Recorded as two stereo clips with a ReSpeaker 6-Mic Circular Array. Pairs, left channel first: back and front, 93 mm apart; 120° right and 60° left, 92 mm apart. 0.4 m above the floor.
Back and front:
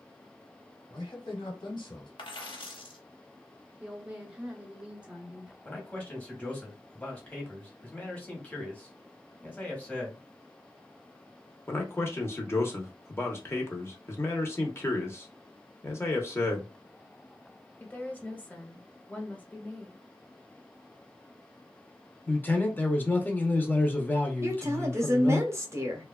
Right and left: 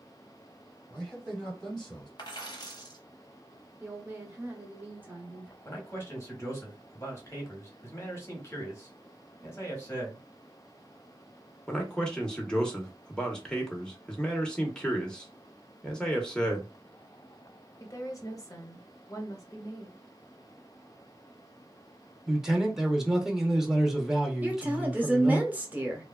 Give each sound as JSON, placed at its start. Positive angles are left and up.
{"t": 0.9, "sound": "a man speaking", "azimuth_deg": 155, "distance_m": 1.8}
{"t": 2.2, "sound": "a dropped coin", "azimuth_deg": -160, "distance_m": 0.9}
{"t": 3.8, "sound": "a woman speaking", "azimuth_deg": 50, "distance_m": 0.8}
{"t": 5.7, "sound": "a man speaking", "azimuth_deg": -125, "distance_m": 1.3}
{"t": 11.7, "sound": "a man speaking", "azimuth_deg": 170, "distance_m": 0.8}
{"t": 17.8, "sound": "a woman speaking", "azimuth_deg": -120, "distance_m": 0.9}
{"t": 22.3, "sound": "a man speaking", "azimuth_deg": 140, "distance_m": 0.8}
{"t": 24.4, "sound": "a woman speaking", "azimuth_deg": 5, "distance_m": 0.9}